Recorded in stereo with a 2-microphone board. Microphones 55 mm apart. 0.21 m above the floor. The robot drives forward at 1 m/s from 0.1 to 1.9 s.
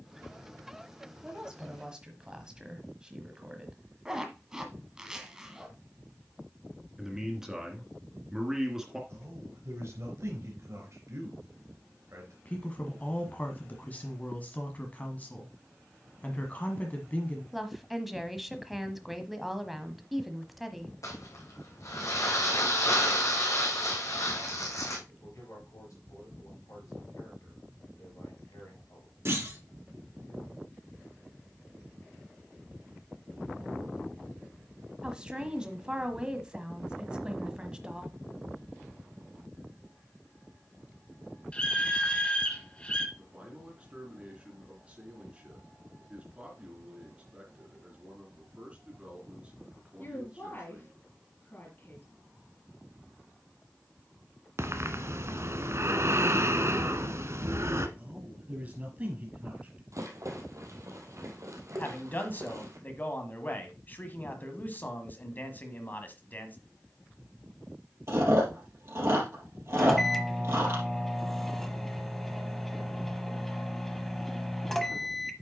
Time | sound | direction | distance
1.2 | a woman speaking | 15° right (ahead or behind) | 1.3 m
4.0 | a zipper | 10° right (ahead or behind) | 1.4 m
7.0 | a man speaking | 5° right (ahead or behind) | 2.5 m
9.1 | a man speaking | 55° right (ahead or behind) | 3.5 m
12.4 | a woman speaking | 30° left (ahead or behind) | 1.3 m
17.5 | a woman speaking | 5° right (ahead or behind) | 1.0 m
21.0 | crumpling | 70° left (ahead or behind) | 3.5 m
25.1 | a man speaking | 70° left (ahead or behind) | 5 m
29.2 | a clunk | 50° right (ahead or behind) | 3 m
35.0 | a woman speaking | 15° right (ahead or behind) | 1.2 m
41.5 | a scream | 20° left (ahead or behind) | 1.3 m
43.1 | a man speaking | 25° right (ahead or behind) | 3 m
50.0 | a woman speaking | 40° left (ahead or behind) | 5 m
54.6 | breathing | 55° right (ahead or behind) | 0.8 m
58.0 | a man speaking | 30° right (ahead or behind) | 3.5 m
59.9 | a rattle | 70° right (ahead or behind) | 1.9 m
61.8 | a man speaking | 35° left (ahead or behind) | 1.5 m
68.1 | chewing | 50° right (ahead or behind) | 4 m
69.8 | a microwave | 5° left (ahead or behind) | 0.9 m